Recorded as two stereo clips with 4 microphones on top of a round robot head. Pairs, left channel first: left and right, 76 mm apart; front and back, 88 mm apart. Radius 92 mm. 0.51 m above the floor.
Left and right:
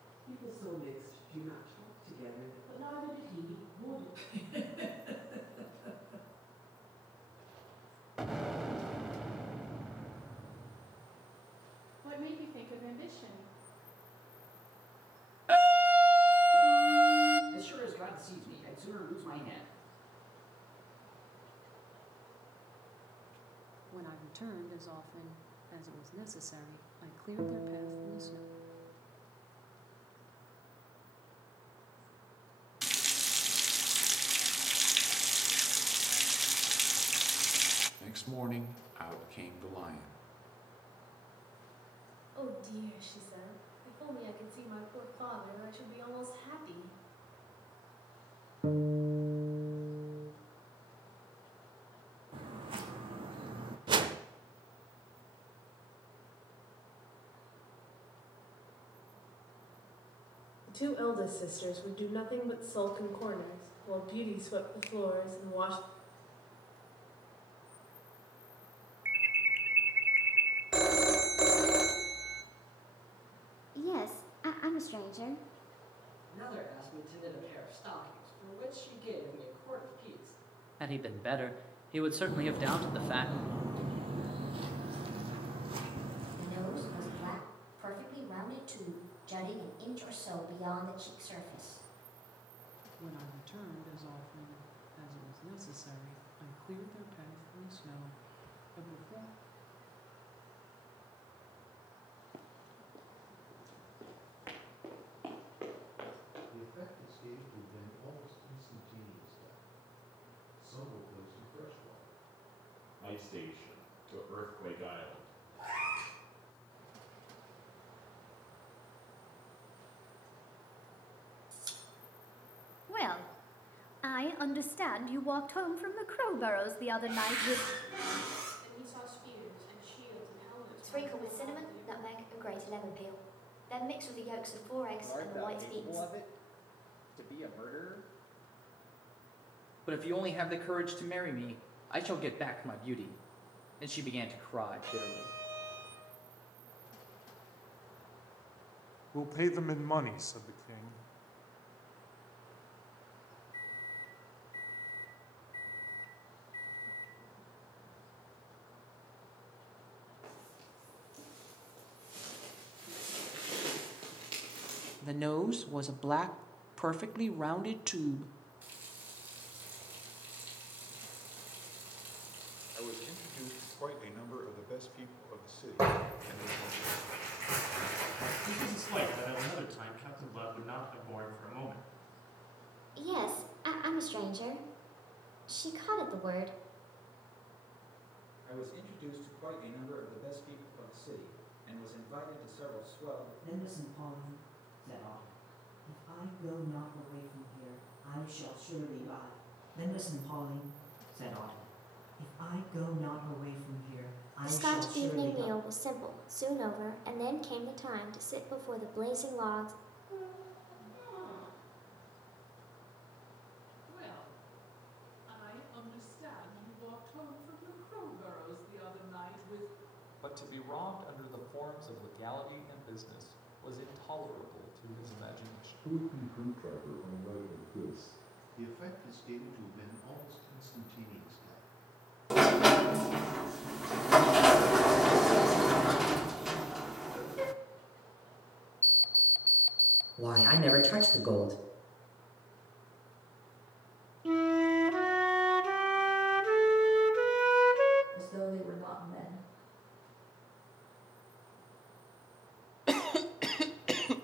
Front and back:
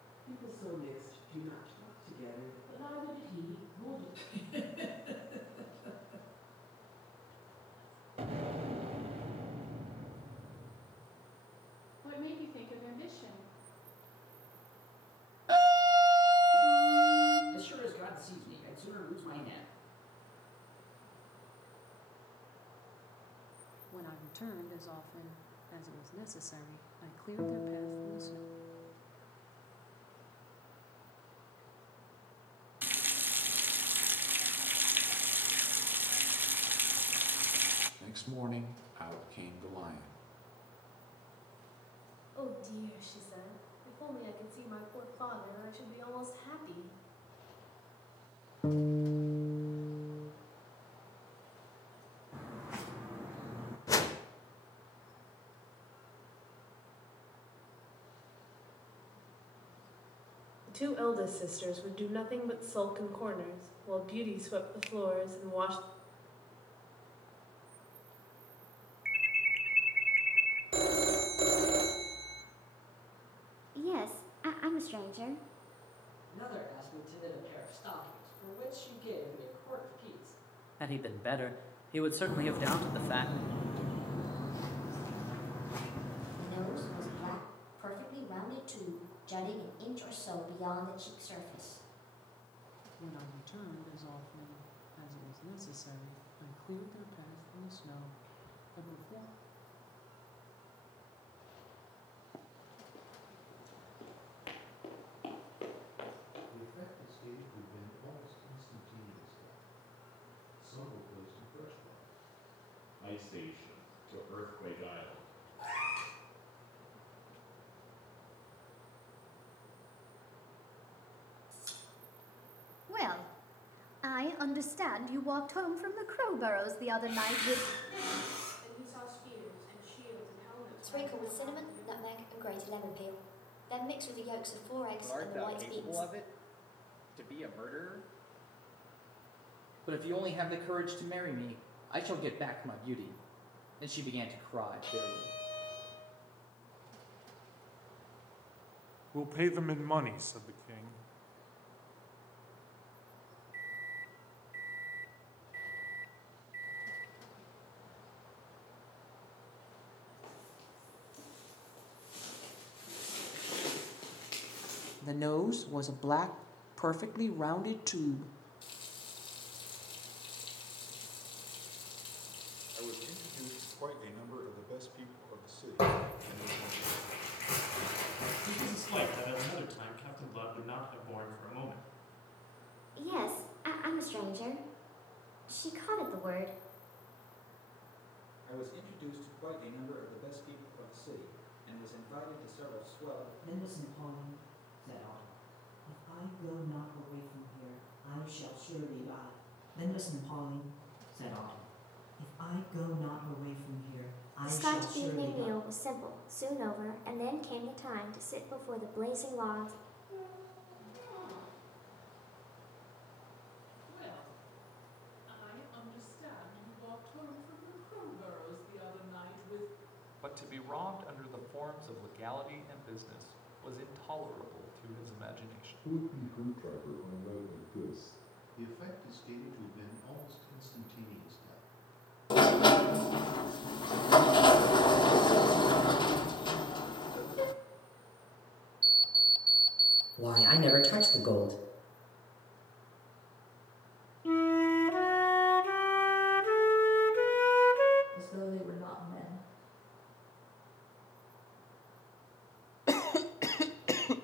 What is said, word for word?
People so mixed do not talk together. But neither did he, nor did he. What made you think of ambition? As sure as God sees me, I'd sooner lose my head. When I returned as often as it was necessary, I cleared their path from the snow. Next morning, out came the lion. Oh dear, she said. If only I could see my poor father, I should be almost happy. The two eldest sisters would do nothing but sulk in corners, while Beauty swept the floors and washed I'm a stranger. Another asked me to knit a pair of stockings, for which she gave me a quart apiece. Had he been better, he would certainly have doubted the fact. The nose was black, perfectly rounded tube, jutting an inch or so beyond the cheek surface. When I returned as often as it was necessary, I cleared their path from the snow, but before Ice Station to Earthquake Island. Well, I understand you walked home from the Crowburrows the other night with... And he saw spears and shields and helmets. Sprinkle with cinnamon, nutmeg and grated lemon peel. Then mix with the yolks of four eggs and the whites beans. Of it to be a murderer? But if you only have the courage to marry me, I shall get back my beauty. And she began to cry bitterly. We'll pay them in money, said the king. The nose was a black, perfectly rounded tube. I was introduced to quite a number of the best people of the city. This is a slight that at another time Captain Blood would not have borne for a moment. Yes, I I'm a stranger. She caught at the word. I was introduced to quite a number of the best people of the city, and was invited to several swell... Then listen, Pauline, said Otto. If I go not away from here, I shall surely die. Then listen, Pauline, said Otto. If I go not away from here, I shall surely die. The Scotch evening meal was simple, soon over, and then came the time to sit before the blazing logs. Well, I understand you walked home from the Crowburrows the other night with... But to be wronged under the forms of legality and business was intolerable to his imagination. Who would be fruit driver on a road like this? The effect is stated to have been almost instantaneous. Why, I never touched the gold. As though they were not men.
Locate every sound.
0.3 s a woman speaking: 25° right, 7 m
2.7 s a woman speaking: 60° right, 5 m
4.2 s a giggle: 30° right, 8 m
8.2 s an explosion: 175° right, 1.1 m
12.0 s a woman speaking: 45° right, 1.9 m
15.5 s a scream: 155° right, 1.2 m
17.5 s a man speaking: 20° right, 7.5 m
23.9 s a woman speaking: 55° right, 1.0 m
27.4 s a guitar: 75° right, 1.0 m
32.8 s a running tap: 175° right, 0.5 m
38.0 s a man speaking: 175° right, 1.9 m
42.4 s a woman speaking: 65° right, 3 m
48.6 s a guitar: 70° right, 1.0 m
52.3 s footsteps: 95° right, 1.9 m; by 53.8 s 110° right, 1.2 m
53.9 s a whoosh: 60° right, 0.6 m
60.7 s a woman speaking: 100° left, 1.7 m
64.8 s a finger snap: 100° left, 0.7 m
69.0 s an alarm: 110° right, 1.0 m
70.7 s a phone ringing: 170° right, 1.1 m
73.8 s a woman speaking: 120° left, 1.0 m
76.3 s a man speaking: 55° right, 7 m
80.8 s a man speaking: 35° right, 1.1 m
82.3 s footsteps: 65° left, 0.8 m; by 87.3 s 85° right, 2 m
86.3 s a woman speaking: 55° right, 4.5 m
93.0 s a woman speaking: 15° right, 1.3 m
98.2 s whispering: 20° right, 6 m
102.3 s running footsteps: 65° right, 0.8 m; by 106.4 s 20° right, 5.5 m
106.5 s a man speaking: 35° right, 7 m
113.0 s a man speaking: 45° right, 7.5 m
115.6 s a cat meowing: 20° right, 4.5 m
121.5 s a pop: 125° right, 2.5 m
122.9 s a woman speaking: 140° left, 1.1 m
127.0 s a cupboard door: 25° right, 7.5 m
128.6 s a woman speaking: 105° right, 4 m
130.8 s a woman speaking: 15° left, 2 m
135.0 s a man speaking: 95° left, 1.3 m
139.9 s a man speaking: 170° left, 1.2 m
144.8 s a violin: 35° right, 1.1 m
149.1 s a man speaking: 120° left, 0.9 m
153.5 s a microwave: 120° left, 1.5 m
160.2 s footsteps: 35° right, 8 m; by 164.9 s 65° right, 5 m
165.0 s a woman speaking: 15° right, 0.9 m
168.6 s a running tap: 20° right, 1.7 m
172.8 s a man speaking: 165° left, 2.5 m
175.8 s tearing paper: 30° right, 8.5 m
178.4 s a man speaking: 15° right, 5 m
183.0 s a woman speaking: 115° right, 2 m
188.5 s a man speaking: 45° right, 7 m
193.4 s a man speaking: 20° right, 8 m
199.8 s a man speaking: 55° right, 6 m
204.4 s a woman speaking: 125° right, 1.8 m
210.1 s a squeak: 50° right, 6.5 m
213.9 s a woman speaking: 35° right, 6.5 m
220.2 s a man speaking: 110° left, 2 m
225.8 s a man speaking: 30° right, 2 m
228.6 s a man speaking: 35° right, 6.5 m
232.3 s a sliding door: 5° right, 0.8 m
238.8 s an alarm clock: 155° left, 0.6 m
240.2 s a man speaking: straight ahead, 3 m
244.2 s a flute: 30° right, 1.0 m
248.1 s a woman speaking: 60° right, 5.5 m
252.9 s a cough: 10° left, 0.9 m